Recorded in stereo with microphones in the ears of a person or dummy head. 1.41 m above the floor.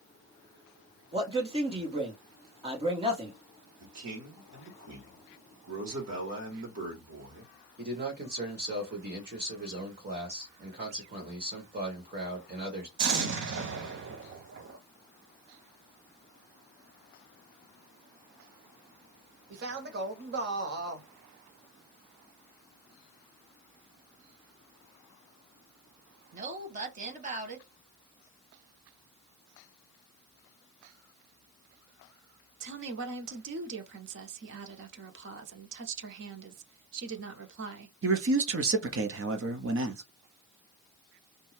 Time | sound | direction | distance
1.1 | a man speaking | 25° right (ahead or behind) | 1.2 m
3.8 | a man speaking | 70° right (ahead or behind) | 1.1 m
7.8 | a man speaking | 50° right (ahead or behind) | 1.3 m
13.0 | an explosion | 60° right (ahead or behind) | 0.6 m
19.5 | a man speaking | 60° right (ahead or behind) | 1.0 m
26.3 | a woman speaking | 40° right (ahead or behind) | 0.9 m
32.6 | a woman speaking | 65° right (ahead or behind) | 0.8 m
38.0 | a man speaking | 60° right (ahead or behind) | 0.7 m